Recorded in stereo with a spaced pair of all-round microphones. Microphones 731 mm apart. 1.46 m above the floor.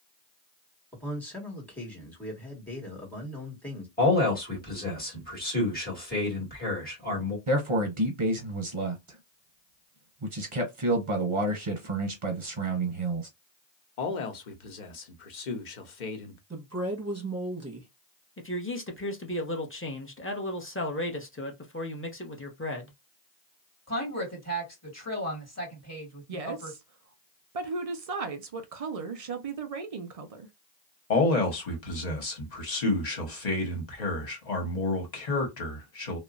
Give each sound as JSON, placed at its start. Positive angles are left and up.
{"t": 0.9, "sound": "a man speaking", "side_deg": 0, "distance_m": 1.8}
{"t": 4.0, "sound": "a man speaking", "side_deg": 10, "distance_m": 1.9}
{"t": 7.5, "sound": "a man speaking", "side_deg": -45, "distance_m": 0.7}
{"t": 14.0, "sound": "a man speaking", "side_deg": 80, "distance_m": 0.9}
{"t": 16.5, "sound": "a woman speaking", "side_deg": -20, "distance_m": 1.0}
{"t": 18.4, "sound": "a man speaking", "side_deg": 20, "distance_m": 0.7}
{"t": 23.9, "sound": "a woman speaking", "side_deg": 20, "distance_m": 2.0}
{"t": 26.3, "sound": "a woman speaking", "side_deg": -55, "distance_m": 0.7}
{"t": 31.1, "sound": "a man speaking", "side_deg": 65, "distance_m": 1.2}